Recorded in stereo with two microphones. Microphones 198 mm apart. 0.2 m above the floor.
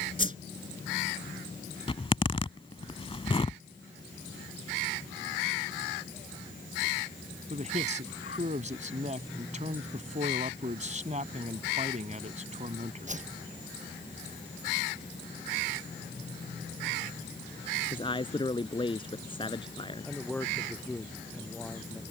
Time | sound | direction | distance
0.2 | a whoosh | 40° right (ahead or behind) | ?
1.9 | a zipper | 30° left (ahead or behind) | ?
7.5 | a man speaking | 35° right (ahead or behind) | ?
13.1 | a whoosh | 40° right (ahead or behind) | ?
17.9 | a man speaking | 25° left (ahead or behind) | ?
20.0 | a man speaking | 10° left (ahead or behind) | ?